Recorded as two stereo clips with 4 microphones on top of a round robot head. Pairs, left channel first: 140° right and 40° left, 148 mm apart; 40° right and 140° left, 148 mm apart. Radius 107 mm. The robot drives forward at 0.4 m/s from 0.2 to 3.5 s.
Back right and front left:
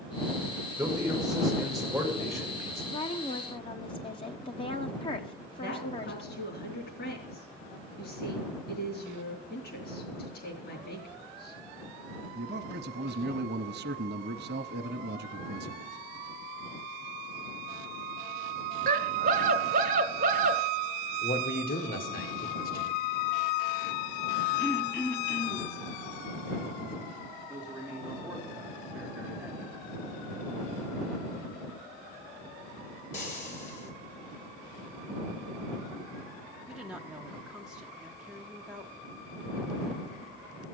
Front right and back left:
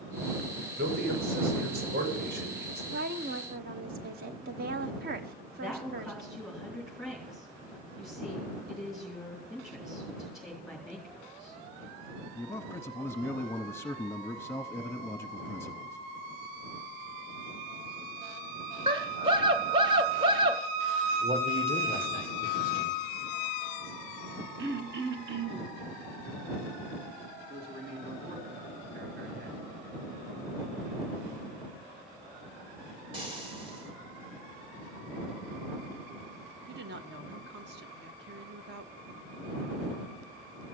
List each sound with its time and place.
0.8 s a man speaking: 125° left, 5 m; by 2.8 s 135° left, 5.5 m
2.9 s a woman speaking: 160° left, 1.0 m; by 6.3 s 165° left, 1.2 m
5.5 s a woman speaking: 135° right, 4.5 m
12.3 s a man speaking: 30° left, 0.8 m
18.9 s a scream: 75° left, 1.3 m
21.2 s a man speaking: 165° right, 1.7 m
24.6 s throat clearing: 140° left, 1.1 m
27.5 s a man speaking: 125° left, 4 m
33.1 s frying: 170° right, 1.6 m
36.7 s a woman speaking: 130° left, 1.5 m